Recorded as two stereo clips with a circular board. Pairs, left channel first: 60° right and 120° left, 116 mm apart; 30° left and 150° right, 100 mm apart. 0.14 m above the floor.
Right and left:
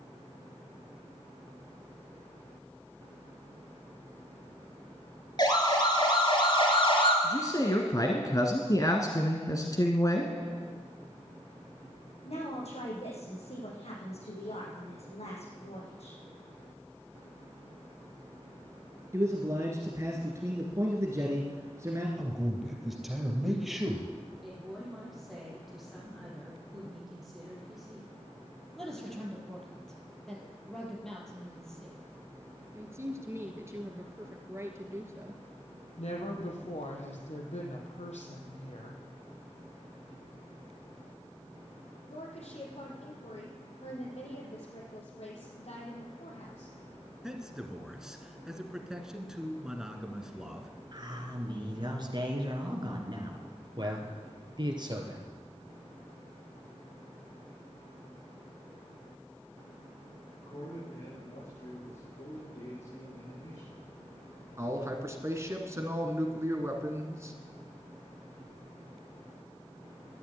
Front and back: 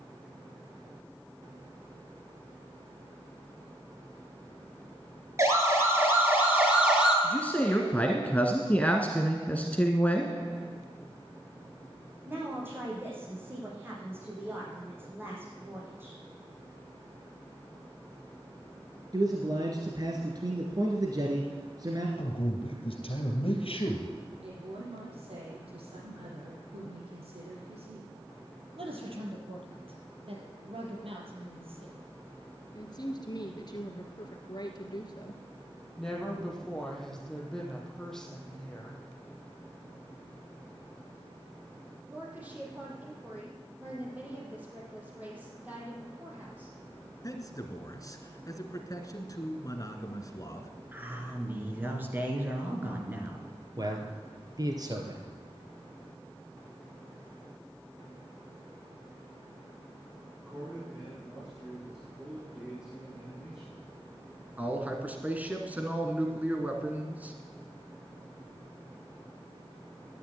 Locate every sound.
5.4 s a siren: 100° right, 3 m; by 7.1 s 70° right, 3 m
7.2 s a man speaking: 35° right, 1.3 m
12.2 s a woman speaking: 85° right, 6.5 m
19.1 s a man speaking: straight behind, 1.9 m
22.2 s a man speaking: 30° left, 2.5 m
24.4 s a woman speaking: 150° right, 6 m
28.8 s a man speaking: 145° right, 4 m
32.7 s a woman speaking: 60° left, 2.5 m
36.0 s a woman speaking: 55° right, 4 m
42.1 s a woman speaking: 75° right, 4.5 m
47.2 s a man speaking: 40° left, 1.7 m
50.9 s a man speaking: 150° left, 2.5 m
53.8 s a man speaking: 165° left, 2.5 m
60.4 s a man speaking: 65° right, 8 m
64.6 s a man speaking: 155° left, 1.9 m